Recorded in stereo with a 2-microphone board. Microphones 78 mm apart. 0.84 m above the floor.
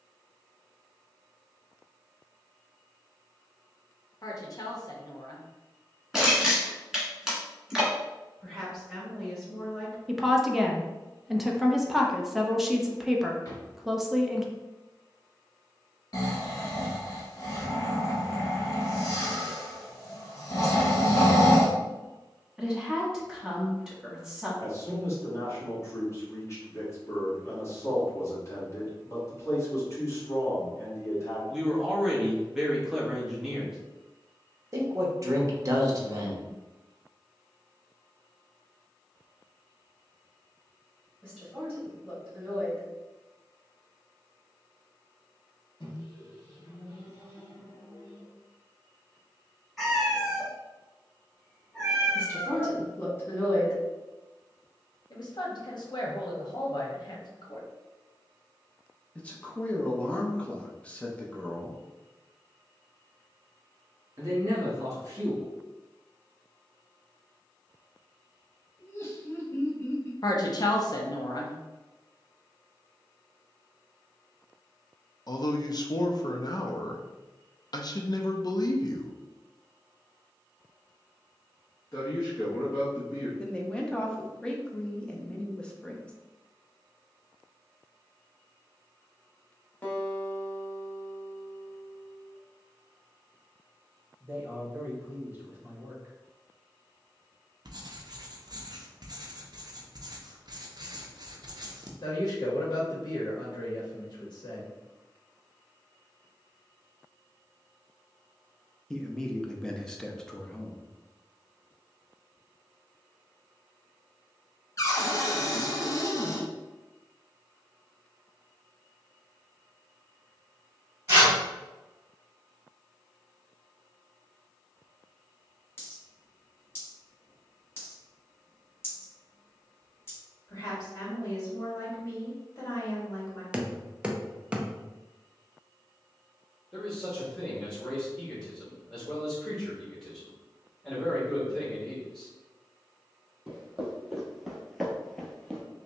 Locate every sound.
4.2 s a woman speaking: 50° left (ahead or behind), 0.9 m
6.1 s crushing: 5° right (ahead or behind), 1.5 m
8.4 s a woman speaking: centre (ahead or behind), 1.1 m
10.1 s a woman speaking: 5° right (ahead or behind), 0.6 m
13.4 s a drawer: 45° left (ahead or behind), 1.3 m
16.1 s snoring: 45° left (ahead or behind), 1.3 m
22.6 s a woman speaking: 5° right (ahead or behind), 1.5 m
24.6 s a man speaking: 35° left (ahead or behind), 1.7 m
31.5 s a man speaking: 5° right (ahead or behind), 0.9 m
34.7 s a man speaking: 40° right (ahead or behind), 1.0 m
41.2 s a woman speaking: 10° left (ahead or behind), 1.7 m
45.8 s a microwave: 65° left (ahead or behind), 1.3 m
49.8 s a cat meowing: centre (ahead or behind), 1.2 m
52.1 s a woman speaking: 20° left (ahead or behind), 1.5 m
55.1 s a woman speaking: 60° left (ahead or behind), 1.1 m
59.1 s a man speaking: 15° left (ahead or behind), 0.7 m
64.2 s a man speaking: 45° right (ahead or behind), 1.9 m
68.8 s laughter: 30° left (ahead or behind), 1.2 m
70.2 s a woman speaking: 50° left (ahead or behind), 0.6 m
75.3 s a man speaking: 55° left (ahead or behind), 0.6 m
81.9 s a man speaking: 35° left (ahead or behind), 0.9 m
83.4 s a woman speaking: 10° left (ahead or behind), 0.7 m
89.8 s a guitar: 20° left (ahead or behind), 0.8 m
94.2 s a man speaking: 25° right (ahead or behind), 1.1 m
97.7 s writing: 55° right (ahead or behind), 0.6 m
102.0 s a man speaking: 50° left (ahead or behind), 1.0 m
108.9 s a man speaking: 10° left (ahead or behind), 0.6 m
114.8 s a cupboard door: 40° left (ahead or behind), 0.7 m
121.1 s tearing paper: 40° right (ahead or behind), 1.9 m
125.8 s a dropped coin: 30° left (ahead or behind), 1.4 m
130.5 s a woman speaking: 45° left (ahead or behind), 1.9 m
133.5 s knocking: 15° right (ahead or behind), 0.5 m
136.7 s a man speaking: 5° left (ahead or behind), 1.2 m
143.5 s footsteps: 5° right (ahead or behind), 1.5 m; by 145.7 s 10° left (ahead or behind), 1.0 m